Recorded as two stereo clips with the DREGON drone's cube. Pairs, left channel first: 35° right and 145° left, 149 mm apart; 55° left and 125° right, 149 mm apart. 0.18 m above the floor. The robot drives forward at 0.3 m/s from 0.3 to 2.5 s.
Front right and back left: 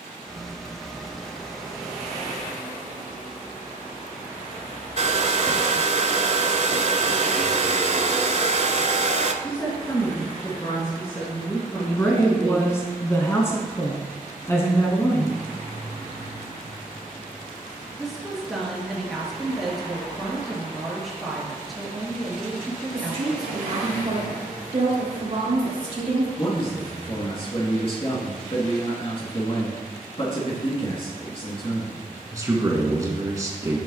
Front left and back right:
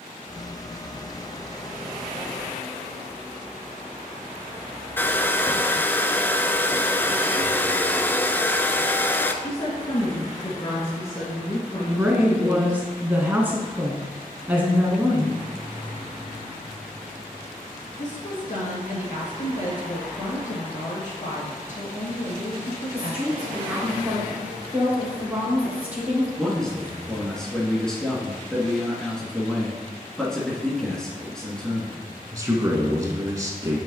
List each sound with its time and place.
5.0 s a hair dryer: 130° left, 0.6 m
9.4 s a woman speaking: 25° left, 1.9 m
11.8 s a woman speaking: 70° right, 1.0 m
18.0 s a woman speaking: 55° left, 2.5 m
22.9 s a woman speaking: 160° left, 2.5 m
26.4 s a man speaking: 30° right, 1.9 m
32.3 s a man speaking: 170° right, 1.6 m